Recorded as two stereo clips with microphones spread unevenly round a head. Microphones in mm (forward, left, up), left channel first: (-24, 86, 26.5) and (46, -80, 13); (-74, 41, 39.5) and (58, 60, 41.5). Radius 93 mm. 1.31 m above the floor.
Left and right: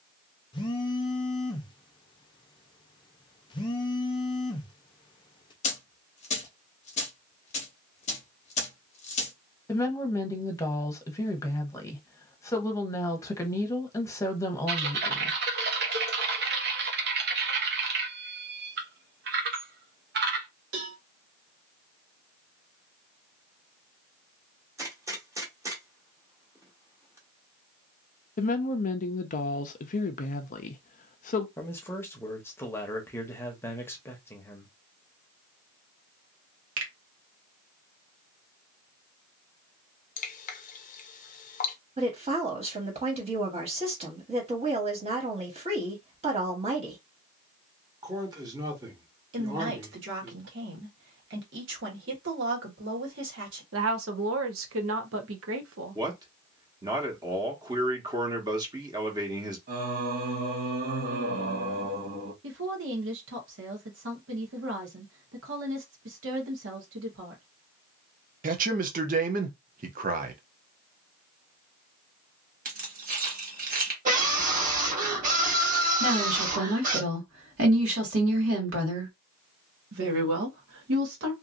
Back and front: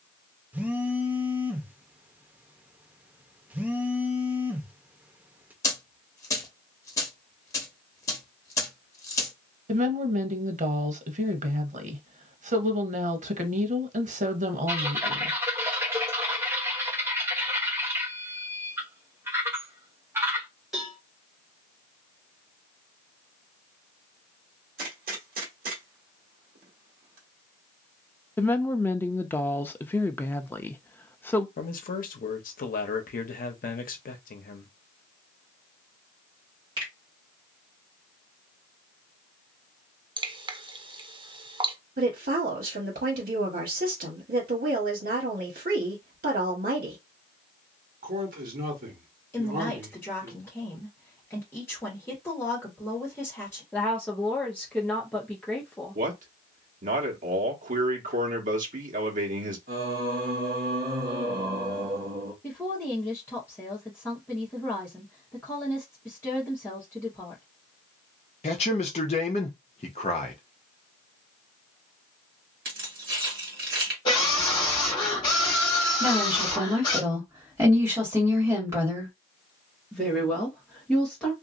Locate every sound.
0.5 s a phone buzzing: 80° left, 0.7 m
5.6 s a dropped coin: 130° left, 0.9 m
9.7 s a woman speaking: 40° left, 0.9 m
14.7 s typing on a keyboard: 65° right, 0.7 m
20.7 s a cowbell: 80° right, 1.5 m
24.8 s a gunshot: 10° left, 1.2 m
28.4 s a woman speaking: 125° left, 0.5 m
31.6 s a man speaking: 170° right, 0.8 m
36.8 s a finger snap: 55° right, 0.9 m
40.2 s dripping: 65° left, 0.5 m
42.0 s a woman speaking: 15° right, 1.4 m
48.0 s a man speaking: straight ahead, 1.2 m
49.3 s a woman speaking: 95° right, 1.6 m
53.7 s a woman speaking: 90° right, 0.8 m
56.0 s a man speaking: 5° right, 1.1 m
59.7 s singing: 30° right, 1.5 m
62.4 s a woman speaking: 90° right, 1.2 m
68.4 s a man speaking: 115° right, 0.7 m
72.7 s keys jangling: 25° right, 1.4 m
74.0 s a scream: 110° right, 1.6 m
76.0 s a woman speaking: 65° right, 2.0 m
79.9 s a woman speaking: 85° right, 1.3 m